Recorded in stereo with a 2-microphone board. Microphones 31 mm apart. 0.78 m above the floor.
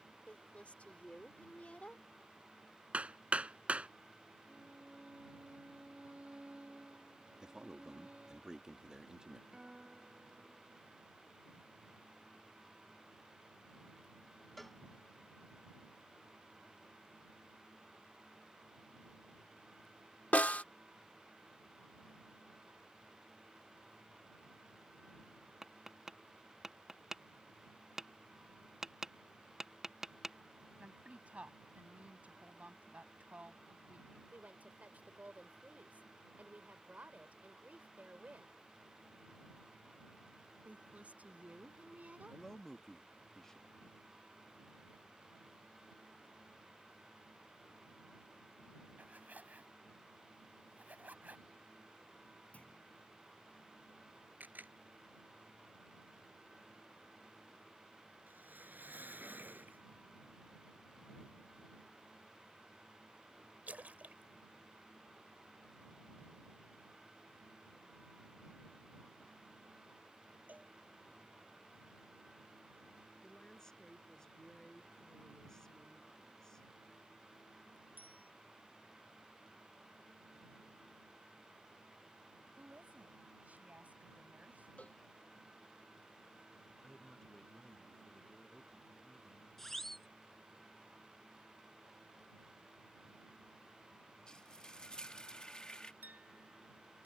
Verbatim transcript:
Okay, close to you, Henrietta. They follow them and break into their intimate. And we need to hold on for that twelve weeks. We went to fetch the golden fleece, and we have brought it in grief therewith. And close to you, Henrietta? Hello, Mookie. He should. Was very close months. Who is it? She asked of the nurse. I had not to wait long before the door opened for me.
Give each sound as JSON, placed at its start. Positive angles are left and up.
{"t": 0.3, "sound": "a woman speaking", "side_deg": 50}
{"t": 2.9, "sound": "hammering", "side_deg": -45}
{"t": 4.5, "sound": "a violin", "side_deg": -35}
{"t": 7.4, "sound": "a man speaking", "side_deg": -20}
{"t": 9.5, "sound": "a guitar", "side_deg": -30}
{"t": 14.6, "sound": "a cowbell", "side_deg": 5}
{"t": 20.3, "sound": "a snare drum", "side_deg": 60}
{"t": 25.6, "sound": "tapping", "side_deg": -10}
{"t": 30.8, "sound": "a woman speaking", "side_deg": -50}
{"t": 34.3, "sound": "a woman speaking", "side_deg": -60}
{"t": 40.6, "sound": "a woman speaking", "side_deg": -55}
{"t": 42.3, "sound": "a man speaking", "side_deg": 15}
{"t": 49.0, "sound": "a zipper", "side_deg": -65}
{"t": 52.5, "sound": "a clunk", "side_deg": 55}
{"t": 54.4, "sound": "a camera shutter", "side_deg": -75}
{"t": 58.3, "sound": "a whoosh", "side_deg": -80}
{"t": 63.7, "sound": "a splash", "side_deg": -65}
{"t": 70.5, "sound": "a cowbell", "side_deg": -60}
{"t": 73.2, "sound": "a woman speaking", "side_deg": 20}
{"t": 78.0, "sound": "a bicycle bell", "side_deg": -80}
{"t": 82.6, "sound": "a woman speaking", "side_deg": -60}
{"t": 84.8, "sound": "a cowbell", "side_deg": 55}
{"t": 86.8, "sound": "a man speaking", "side_deg": 25}
{"t": 89.6, "sound": "a siren", "side_deg": 10}
{"t": 94.3, "sound": "frying", "side_deg": 30}
{"t": 96.0, "sound": "a clink", "side_deg": -85}